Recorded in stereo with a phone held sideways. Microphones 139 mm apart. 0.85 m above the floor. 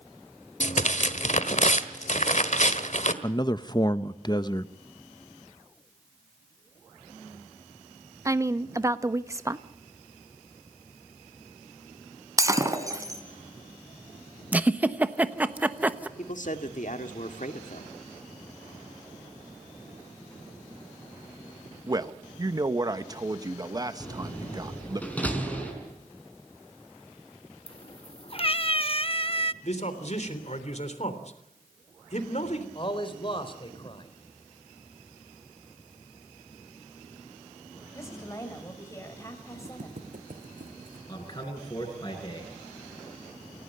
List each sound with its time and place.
0.6 s tearing paper: 60° left (ahead or behind), 1.4 m
3.2 s a man speaking: 30° left (ahead or behind), 0.6 m
8.2 s a woman speaking: 20° right (ahead or behind), 1.0 m
12.4 s breaking glass: 25° right (ahead or behind), 2 m
14.5 s a giggle: 10° right (ahead or behind), 1.1 m
16.2 s a man speaking: 65° left (ahead or behind), 1.9 m
21.9 s a man speaking: 30° right (ahead or behind), 1.1 m
24.0 s a door slam: 10° left (ahead or behind), 6 m
27.7 s a cat meowing: 40° left (ahead or behind), 0.6 m
29.6 s a man speaking: 55° left (ahead or behind), 3.5 m
32.8 s a man speaking: 40° left (ahead or behind), 3.5 m
37.9 s a woman speaking: 20° left (ahead or behind), 5 m
39.6 s footsteps: 65° right (ahead or behind), 3 m; by 41.0 s 75° right (ahead or behind), 3 m
41.1 s a man speaking: 30° left (ahead or behind), 9.5 m